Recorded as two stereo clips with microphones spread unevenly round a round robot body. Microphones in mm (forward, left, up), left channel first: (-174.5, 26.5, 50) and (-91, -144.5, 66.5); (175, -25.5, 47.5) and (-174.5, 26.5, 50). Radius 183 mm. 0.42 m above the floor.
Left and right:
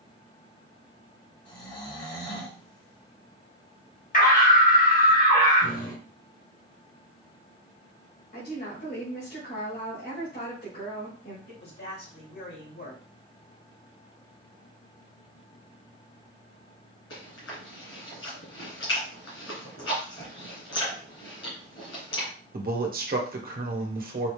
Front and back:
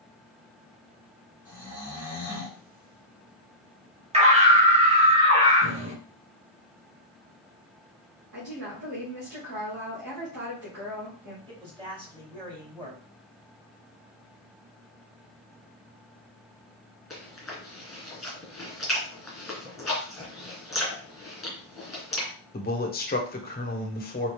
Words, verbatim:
I do not believe Mister Carlisle ever thought of the girl. It was vastly wearying work. The bullet struck the colonel in the forehead.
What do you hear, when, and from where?
1.4 s snoring: 85° left, 2.5 m
4.1 s a scream: 105° left, 2 m
8.3 s a woman speaking: 135° left, 2.5 m
11.5 s a man speaking: 95° left, 3.5 m
17.1 s chewing: 80° left, 2.5 m
22.5 s a man speaking: 60° right, 1.4 m